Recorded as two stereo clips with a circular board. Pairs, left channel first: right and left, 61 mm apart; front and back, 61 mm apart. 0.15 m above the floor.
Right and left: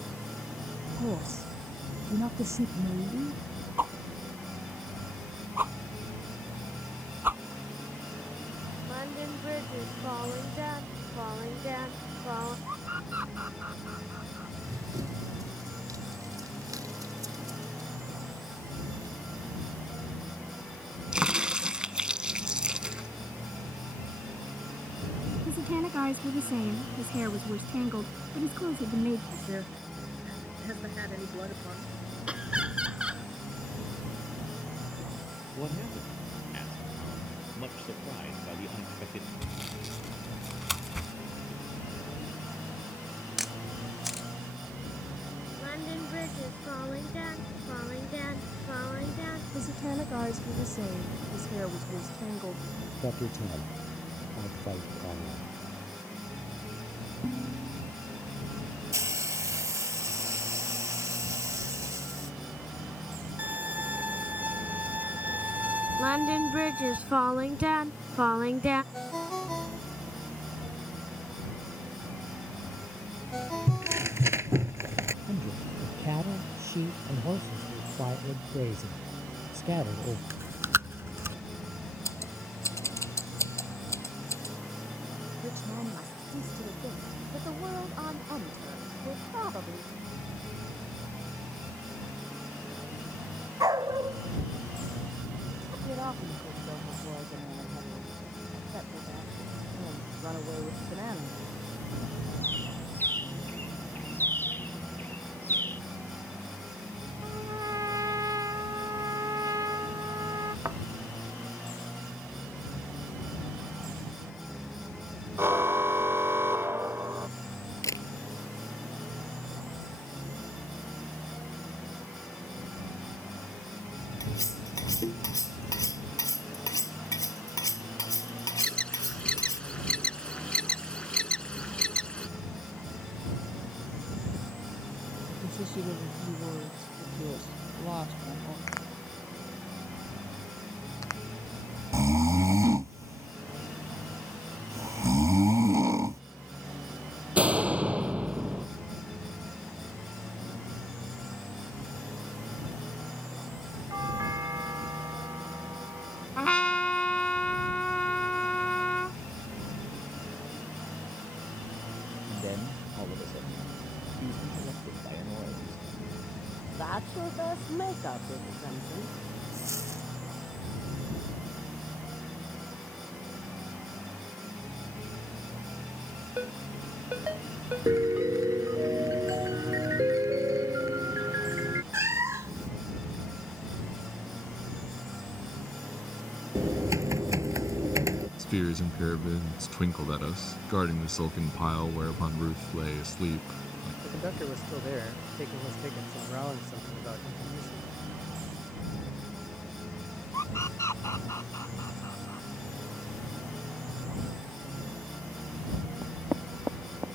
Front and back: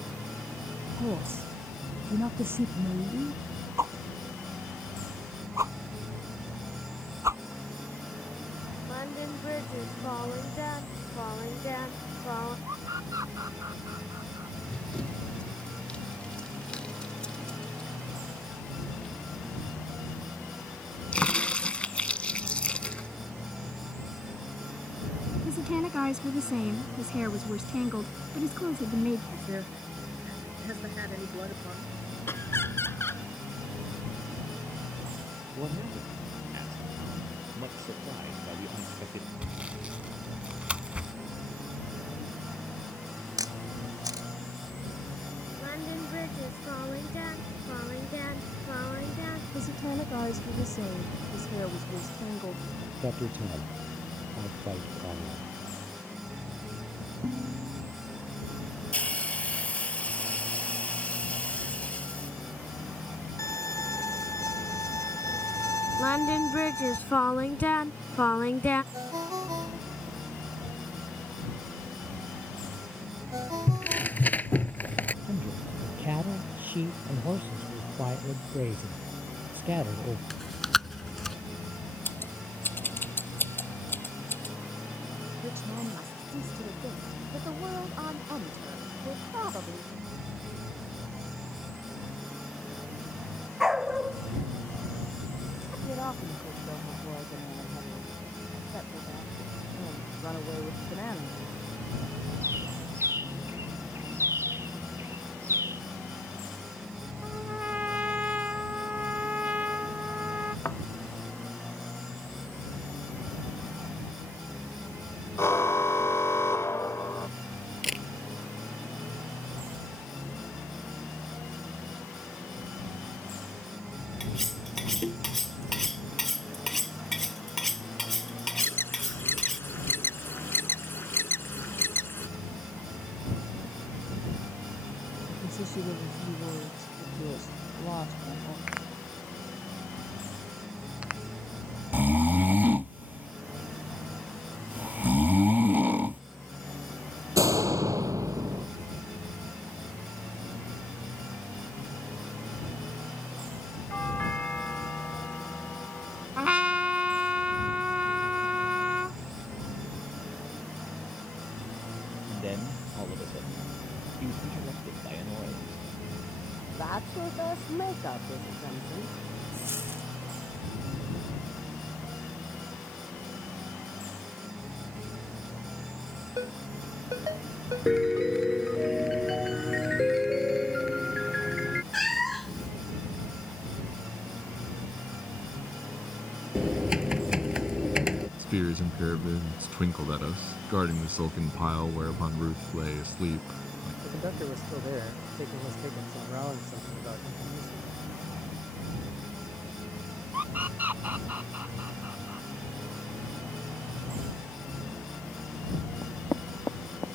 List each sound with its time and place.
1.0 s a woman speaking: 135° left; by 3.4 s 125° left
3.8 s a whoosh: 145° left
8.9 s singing: 45° left
12.7 s a scream: 150° left
14.6 s running footsteps: 70° left; by 19.8 s 75° left
21.1 s a crack: 35° left
25.4 s a woman speaking: 115° left
29.3 s a man speaking: 140° left
32.3 s laughter: 25° left
35.5 s a man speaking: 155° right
39.4 s sawing: 175° left
43.4 s a camera shutter: straight behind
45.6 s singing: 30° right
49.5 s a woman speaking: 10° left
53.0 s a man speaking: 120° right
57.2 s dishes clattering: 175° right
58.9 s a hiss: 65° left
63.4 s a violin: 30° left
66.0 s singing: 40° left
68.9 s a ringtone: 170° right
73.7 s tearing paper: 60° left
75.2 s a man speaking: 125° left
80.3 s chewing: 80° left
82.0 s scissors: 55° right
85.4 s a woman speaking: 135° left
93.6 s a dog barking: 95° left
95.8 s a woman speaking: 60° left
102.4 s a bird: 140° right
107.2 s a trumpet: 115° left
110.7 s a thud: 50° left
115.4 s a car horn: 45° left
117.8 s a camera shutter: 95° right
124.2 s cutlery clinking: 85° right
128.6 s an alarm: 25° right
135.3 s a woman speaking: 20° left
138.7 s a pop: 110° right
141.9 s snoring: 120° left
147.4 s a door slam: 160° left
153.9 s a doorbell: 65° left
156.4 s a trumpet: 140° right
162.3 s a man speaking: 110° left
166.8 s a woman speaking: 35° right
169.5 s a dropped coin: 130° left
176.4 s a ringtone: 155° left
177.9 s a piano: 95° left
181.9 s a cat meowing: 85° left
186.6 s typing on a keyboard: 105° left
188.4 s a man speaking: 160° right
194.0 s a man speaking: 175° left
200.3 s a scream: 125° right
206.0 s knocking: 35° left